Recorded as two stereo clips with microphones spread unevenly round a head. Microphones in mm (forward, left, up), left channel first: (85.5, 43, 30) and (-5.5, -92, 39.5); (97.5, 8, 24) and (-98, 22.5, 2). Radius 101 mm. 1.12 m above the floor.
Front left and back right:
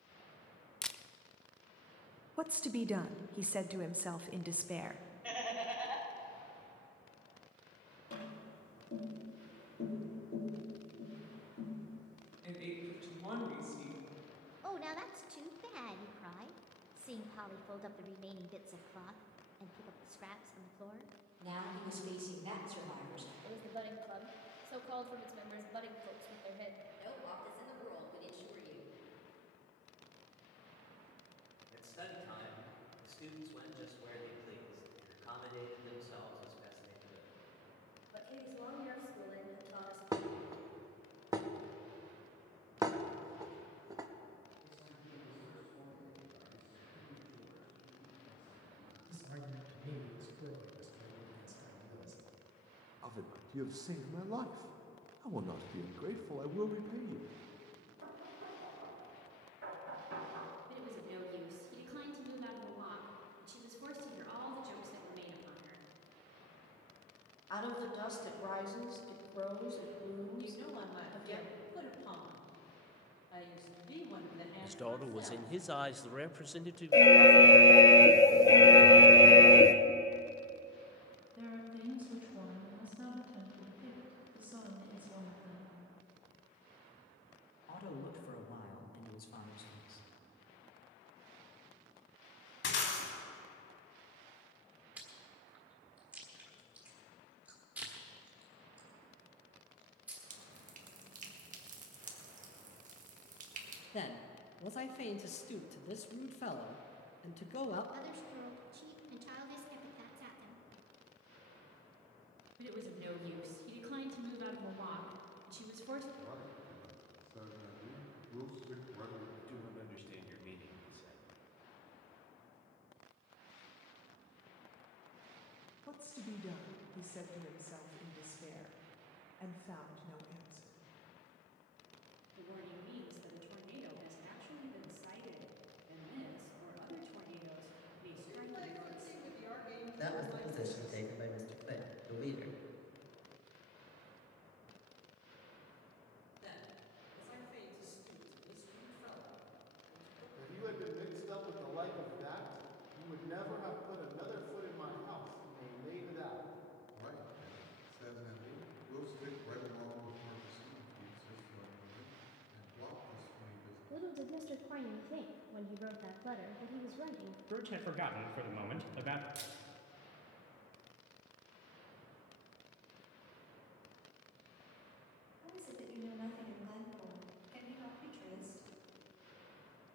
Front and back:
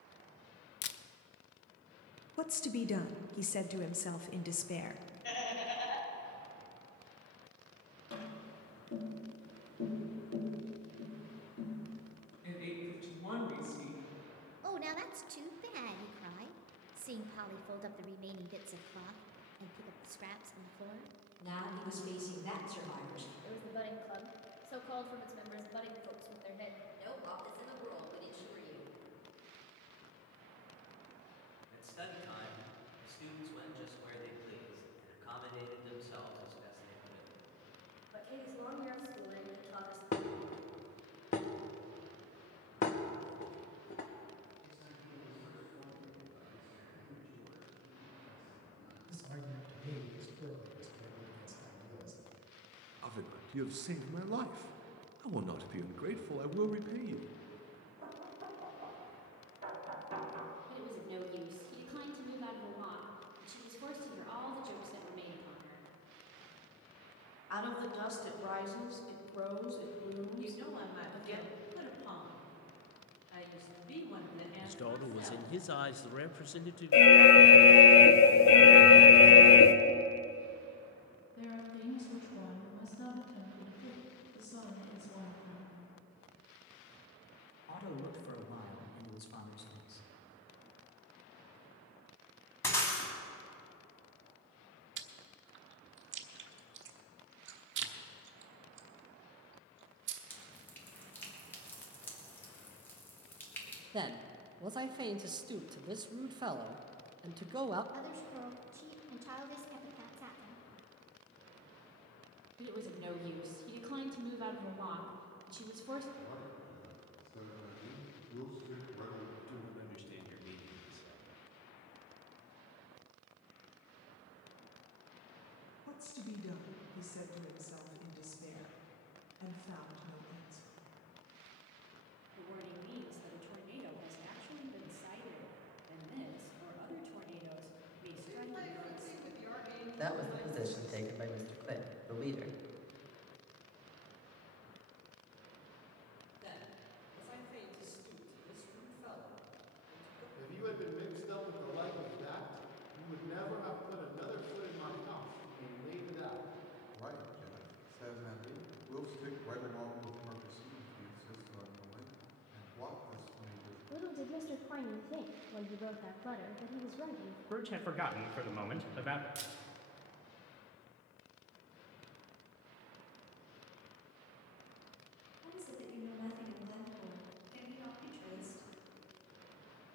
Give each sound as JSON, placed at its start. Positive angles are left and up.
{"t": 0.8, "sound": "a camera shutter", "azimuth_deg": -30, "distance_m": 0.6}
{"t": 2.4, "sound": "a woman speaking", "azimuth_deg": -45, "distance_m": 0.6}
{"t": 5.2, "sound": "laughter", "azimuth_deg": -45, "distance_m": 3.5}
{"t": 8.1, "sound": "tapping", "azimuth_deg": 20, "distance_m": 5.5}
{"t": 12.4, "sound": "a woman speaking", "azimuth_deg": -40, "distance_m": 5.5}
{"t": 14.6, "sound": "a woman speaking", "azimuth_deg": 150, "distance_m": 0.7}
{"t": 21.4, "sound": "a woman speaking", "azimuth_deg": -70, "distance_m": 3.5}
{"t": 23.4, "sound": "a woman speaking", "azimuth_deg": -70, "distance_m": 1.4}
{"t": 27.0, "sound": "a woman speaking", "azimuth_deg": 15, "distance_m": 3.0}
{"t": 31.7, "sound": "a man speaking", "azimuth_deg": -15, "distance_m": 4.5}
{"t": 38.1, "sound": "a woman speaking", "azimuth_deg": 25, "distance_m": 4.0}
{"t": 40.1, "sound": "dishes clattering", "azimuth_deg": -55, "distance_m": 0.9}
{"t": 44.6, "sound": "a man speaking", "azimuth_deg": -5, "distance_m": 5.5}
{"t": 49.1, "sound": "a man speaking", "azimuth_deg": -140, "distance_m": 3.0}
{"t": 53.0, "sound": "a man speaking", "azimuth_deg": 165, "distance_m": 0.8}
{"t": 58.0, "sound": "knocking", "azimuth_deg": -120, "distance_m": 1.8}
{"t": 60.7, "sound": "a woman speaking", "azimuth_deg": -120, "distance_m": 3.0}
{"t": 67.5, "sound": "a woman speaking", "azimuth_deg": -10, "distance_m": 2.5}
{"t": 70.4, "sound": "a woman speaking", "azimuth_deg": -5, "distance_m": 3.0}
{"t": 74.6, "sound": "a man speaking", "azimuth_deg": -35, "distance_m": 0.5}
{"t": 76.9, "sound": "an alarm", "azimuth_deg": -10, "distance_m": 0.8}
{"t": 81.4, "sound": "a woman speaking", "azimuth_deg": -45, "distance_m": 3.0}
{"t": 87.7, "sound": "a man speaking", "azimuth_deg": 30, "distance_m": 1.8}
{"t": 92.6, "sound": "breaking glass", "azimuth_deg": 70, "distance_m": 2.5}
{"t": 95.0, "sound": "chewing", "azimuth_deg": 155, "distance_m": 1.1}
{"t": 100.3, "sound": "dripping", "azimuth_deg": -85, "distance_m": 1.7}
{"t": 103.9, "sound": "a man speaking", "azimuth_deg": 110, "distance_m": 0.8}
{"t": 107.9, "sound": "a woman speaking", "azimuth_deg": -110, "distance_m": 1.6}
{"t": 112.6, "sound": "a woman speaking", "azimuth_deg": -115, "distance_m": 2.0}
{"t": 116.2, "sound": "a man speaking", "azimuth_deg": -50, "distance_m": 2.5}
{"t": 119.4, "sound": "a man speaking", "azimuth_deg": -25, "distance_m": 2.5}
{"t": 125.9, "sound": "a woman speaking", "azimuth_deg": -25, "distance_m": 1.1}
{"t": 132.4, "sound": "a woman speaking", "azimuth_deg": -130, "distance_m": 2.5}
{"t": 138.2, "sound": "a woman speaking", "azimuth_deg": -5, "distance_m": 5.5}
{"t": 140.0, "sound": "a man speaking", "azimuth_deg": 90, "distance_m": 1.9}
{"t": 146.4, "sound": "a man speaking", "azimuth_deg": 45, "distance_m": 3.5}
{"t": 150.4, "sound": "a man speaking", "azimuth_deg": -55, "distance_m": 3.5}
{"t": 156.9, "sound": "a man speaking", "azimuth_deg": 75, "distance_m": 3.0}
{"t": 163.9, "sound": "a woman speaking", "azimuth_deg": -80, "distance_m": 0.7}
{"t": 167.5, "sound": "a man speaking", "azimuth_deg": -100, "distance_m": 0.9}
{"t": 169.3, "sound": "a camera shutter", "azimuth_deg": -135, "distance_m": 1.8}
{"t": 175.4, "sound": "a woman speaking", "azimuth_deg": -40, "distance_m": 5.5}